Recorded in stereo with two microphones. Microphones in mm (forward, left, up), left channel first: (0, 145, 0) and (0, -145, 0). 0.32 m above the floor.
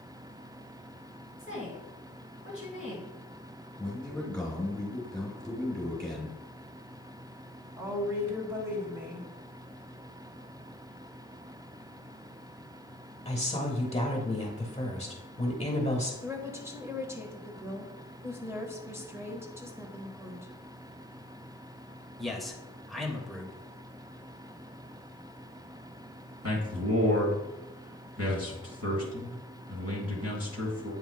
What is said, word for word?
Say, what's your name? When they were gone, we looked out of the window again. Oh, reader, believe me. I saw you doubted me at the first, when Annabelle's... The repetition irritated the girl, whose nerves were strained to snapping the point. Yes, I am a brute. Thank the Lord, he had such thirsty and leaned against her for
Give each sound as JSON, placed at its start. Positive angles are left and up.
{"t": 1.4, "sound": "a woman speaking", "side_deg": -50, "distance_m": 2.0}
{"t": 3.8, "sound": "a man speaking", "side_deg": 0, "distance_m": 3.0}
{"t": 7.8, "sound": "a woman speaking", "side_deg": -15, "distance_m": 1.9}
{"t": 13.2, "sound": "a woman speaking", "side_deg": 20, "distance_m": 1.4}
{"t": 16.2, "sound": "a woman speaking", "side_deg": -10, "distance_m": 1.0}
{"t": 22.2, "sound": "a man speaking", "side_deg": 0, "distance_m": 0.9}
{"t": 26.4, "sound": "a man speaking", "side_deg": -55, "distance_m": 2.5}